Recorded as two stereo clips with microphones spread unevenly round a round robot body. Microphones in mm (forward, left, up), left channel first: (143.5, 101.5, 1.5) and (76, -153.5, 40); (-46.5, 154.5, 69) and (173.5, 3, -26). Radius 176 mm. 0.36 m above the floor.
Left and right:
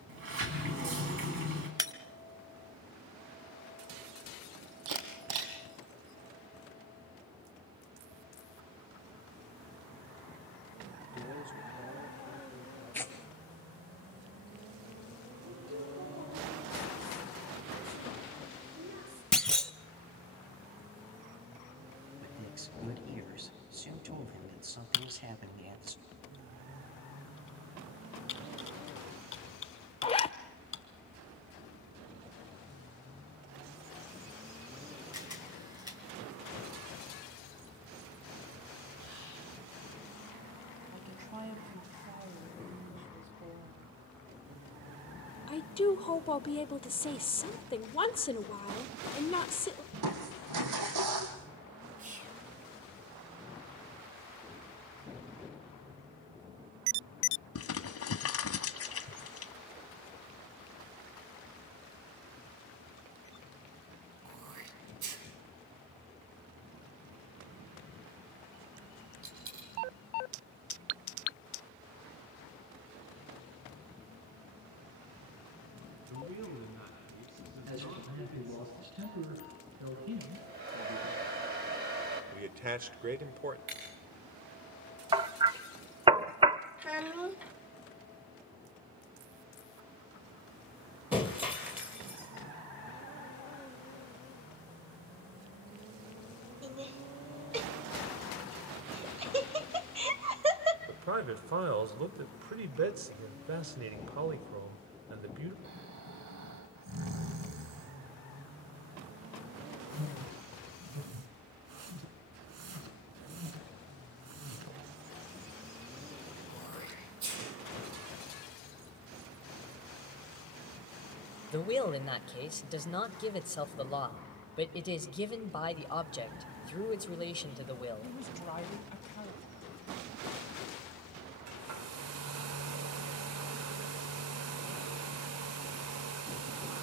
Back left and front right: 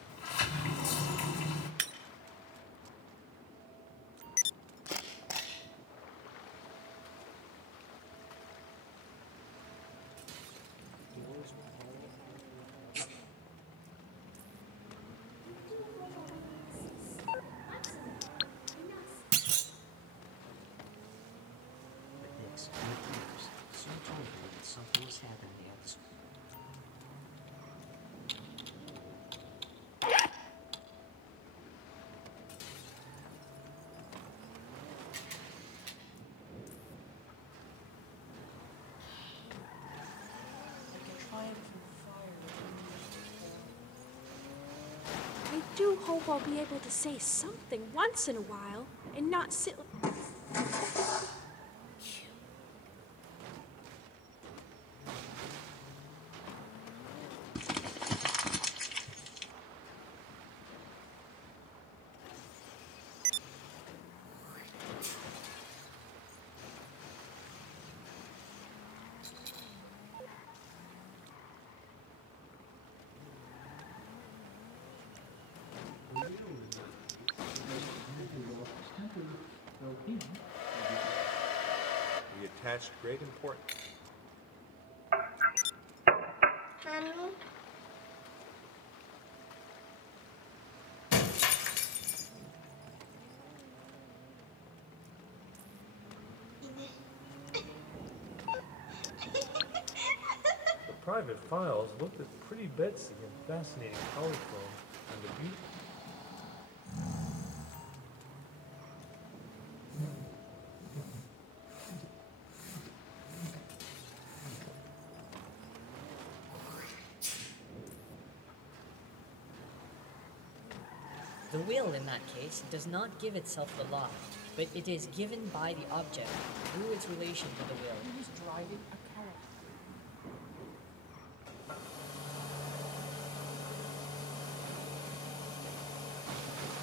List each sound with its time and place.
0.1 s a sliding door: 165° right, 2 m
1.8 s breaking glass: 25° right, 1.2 m
4.8 s a camera shutter: 120° right, 3 m
11.0 s a man speaking: 35° right, 8.5 m
12.9 s tearing paper: 10° right, 2.5 m
15.4 s a woman speaking: 145° right, 9.5 m
19.3 s a clunk: 10° right, 0.6 m
22.2 s a man speaking: 45° right, 3.5 m
24.9 s typing on a keyboard: 35° left, 1.3 m
30.0 s a zipper: 70° left, 0.7 m
35.1 s a camera shutter: 30° right, 5 m
39.0 s whispering: 145° right, 4.5 m
40.9 s a woman speaking: 175° right, 1.6 m
45.5 s a woman speaking: 30° left, 1.0 m
49.9 s crushing: 135° right, 3 m
52.0 s whispering: 155° right, 1.6 m
57.5 s crumpling: 50° left, 1.7 m
64.2 s throat clearing: 110° right, 2.5 m
69.2 s a dropped coin: 70° right, 6.5 m
76.1 s a man speaking: 80° right, 4 m
77.7 s a man speaking: 125° right, 6 m
80.2 s a hair dryer: 170° right, 1.9 m
82.3 s a man speaking: 65° right, 1.5 m
83.7 s breaking glass: 125° right, 7.5 m
85.1 s hammering: 30° right, 0.8 m
86.8 s a child speaking: 10° right, 1.0 m
91.1 s breaking glass: 170° left, 1.7 m
96.6 s laughter: 35° right, 2 m
100.9 s a man speaking: 110° right, 1.4 m
105.6 s snoring: 135° right, 1.9 m
109.9 s a whoosh: 125° right, 2.5 m
116.5 s throat clearing: 90° right, 7.5 m
121.5 s a man speaking: 10° left, 1.7 m
128.0 s a woman speaking: 20° left, 2.5 m
131.5 s a hair dryer: 125° right, 0.8 m